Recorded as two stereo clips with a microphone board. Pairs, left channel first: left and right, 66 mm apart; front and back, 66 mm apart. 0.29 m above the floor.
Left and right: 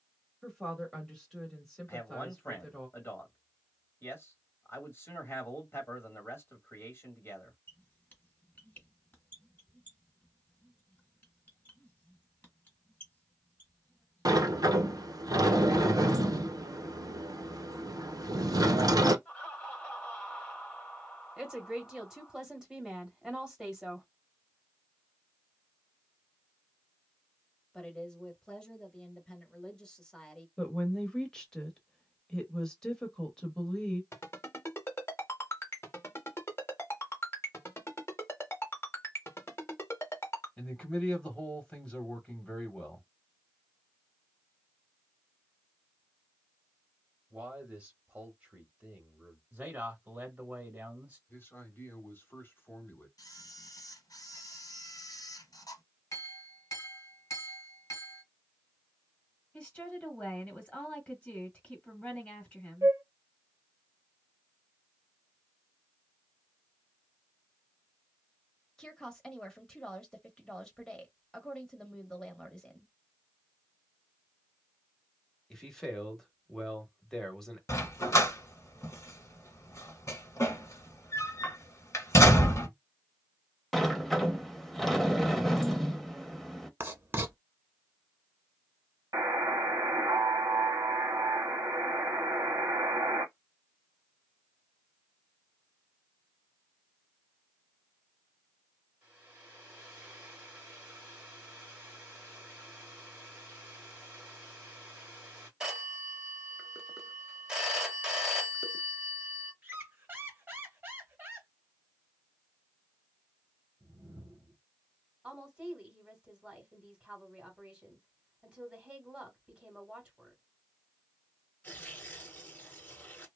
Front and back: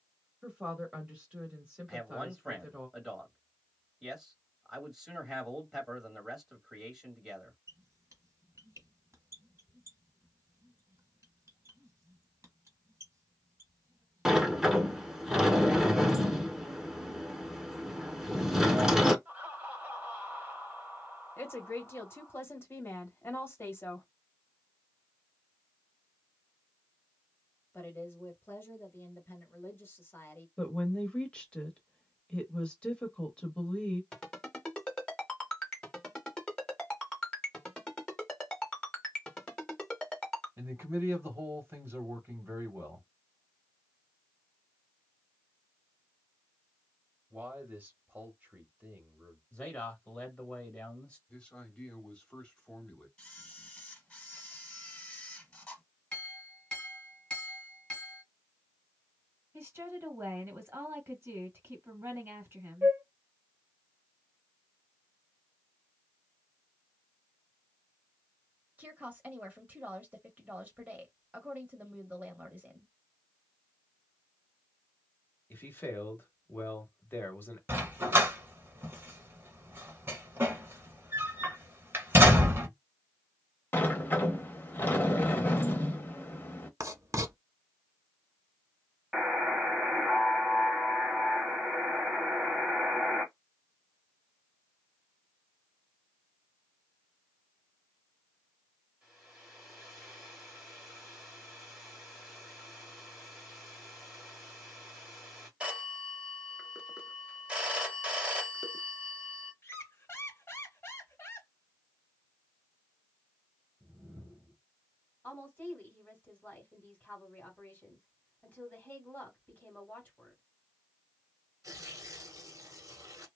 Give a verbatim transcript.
Her father understood and I have one sympathized with it friend, all. a dog. Yes, I would sooner have Old Pepper than the rest of creation together. It's a great deal too pleasant to be mad, and I'll stay so. But it is with pleasure that the Independent Religious Society... But when they reached it, it was difficult to believe... In the Committee of the Whole, things are working very well. Why this paltry thing? Zadok led the way down the... This idea was first formulated. He strutted away, and it was all I could do to keep from running after him. Here costs anywhere from two dollars to fifty dollars per day, according to the mood the landlord is in. If he failed, well, there was an... Almost daily he risked his life in these cavalry operations, until the Hague Luck became a watchword.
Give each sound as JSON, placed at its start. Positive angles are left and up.
{"t": 0.4, "sound": "a woman speaking", "azimuth_deg": 155, "distance_m": 1.4}
{"t": 1.9, "sound": "a man speaking", "azimuth_deg": 95, "distance_m": 1.4}
{"t": 7.7, "sound": "a squeak", "azimuth_deg": 150, "distance_m": 1.3}
{"t": 14.2, "sound": "a sliding door", "azimuth_deg": -100, "distance_m": 0.6}
{"t": 19.2, "sound": "laughter", "azimuth_deg": 140, "distance_m": 1.5}
{"t": 21.4, "sound": "a woman speaking", "azimuth_deg": -15, "distance_m": 1.4}
{"t": 27.7, "sound": "a woman speaking", "azimuth_deg": 20, "distance_m": 1.1}
{"t": 30.6, "sound": "a woman speaking", "azimuth_deg": 40, "distance_m": 0.9}
{"t": 34.1, "sound": "a ringtone", "azimuth_deg": 70, "distance_m": 1.2}
{"t": 40.6, "sound": "a man speaking", "azimuth_deg": 160, "distance_m": 1.5}
{"t": 47.3, "sound": "a man speaking", "azimuth_deg": -145, "distance_m": 1.1}
{"t": 49.5, "sound": "a man speaking", "azimuth_deg": -45, "distance_m": 1.4}
{"t": 51.3, "sound": "a man speaking", "azimuth_deg": 65, "distance_m": 1.1}
{"t": 53.2, "sound": "a camera shutter", "azimuth_deg": 70, "distance_m": 1.2}
{"t": 56.1, "sound": "a clink", "azimuth_deg": 75, "distance_m": 1.4}
{"t": 59.5, "sound": "a woman speaking", "azimuth_deg": 150, "distance_m": 1.6}
{"t": 62.8, "sound": "a flute", "azimuth_deg": -120, "distance_m": 0.8}
{"t": 68.8, "sound": "a woman speaking", "azimuth_deg": 155, "distance_m": 1.0}
{"t": 75.5, "sound": "a man speaking", "azimuth_deg": 15, "distance_m": 1.0}
{"t": 77.7, "sound": "a dog barking", "azimuth_deg": 130, "distance_m": 0.9}
{"t": 83.7, "sound": "a sliding door", "azimuth_deg": 10, "distance_m": 0.6}
{"t": 86.8, "sound": "writing", "azimuth_deg": -140, "distance_m": 0.8}
{"t": 89.1, "sound": "a buzzer", "azimuth_deg": -100, "distance_m": 0.9}
{"t": 99.0, "sound": "a hair dryer", "azimuth_deg": -110, "distance_m": 1.5}
{"t": 105.6, "sound": "a phone ringing", "azimuth_deg": -150, "distance_m": 0.9}
{"t": 109.6, "sound": "a squeak", "azimuth_deg": -40, "distance_m": 0.9}
{"t": 113.8, "sound": "a whoosh", "azimuth_deg": -105, "distance_m": 1.4}
{"t": 115.2, "sound": "a woman speaking", "azimuth_deg": -30, "distance_m": 1.5}
{"t": 121.6, "sound": "tearing paper", "azimuth_deg": 150, "distance_m": 0.9}